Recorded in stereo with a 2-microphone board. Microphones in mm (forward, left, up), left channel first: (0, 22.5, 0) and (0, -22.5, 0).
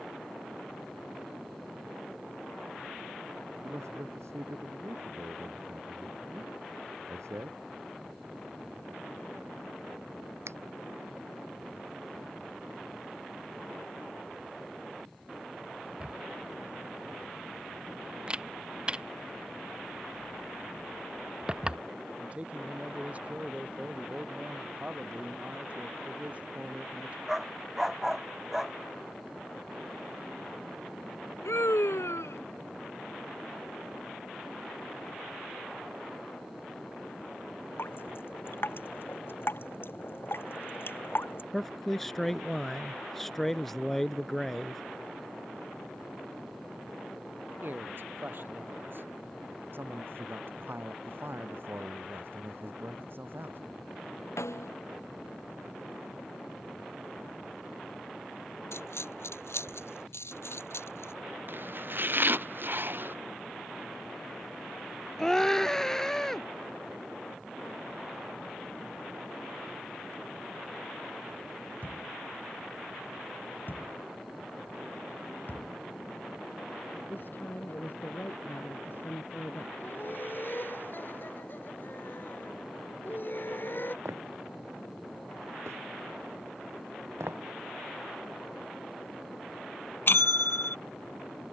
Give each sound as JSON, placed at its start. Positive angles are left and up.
{"t": 3.6, "sound": "a man speaking", "side_deg": -75}
{"t": 10.5, "sound": "a finger snap", "side_deg": -70}
{"t": 16.0, "sound": "a camera shutter", "side_deg": -20}
{"t": 22.2, "sound": "a man speaking", "side_deg": -25}
{"t": 27.3, "sound": "a dog barking", "side_deg": -5}
{"t": 31.4, "sound": "a scream", "side_deg": 75}
{"t": 37.8, "sound": "dripping", "side_deg": 50}
{"t": 41.5, "sound": "a man speaking", "side_deg": 5}
{"t": 47.6, "sound": "a man speaking", "side_deg": -50}
{"t": 49.7, "sound": "a man speaking", "side_deg": -55}
{"t": 54.4, "sound": "a snare drum", "side_deg": 80}
{"t": 58.7, "sound": "a dropped coin", "side_deg": 70}
{"t": 61.5, "sound": "chopping", "side_deg": -50}
{"t": 65.2, "sound": "a scream", "side_deg": 10}
{"t": 71.8, "sound": "a thud", "side_deg": 45}
{"t": 77.1, "sound": "a woman speaking", "side_deg": 50}
{"t": 79.8, "sound": "laughter", "side_deg": 45}
{"t": 84.0, "sound": "footsteps", "side_deg": -85}
{"t": 90.1, "sound": "a bell", "side_deg": 45}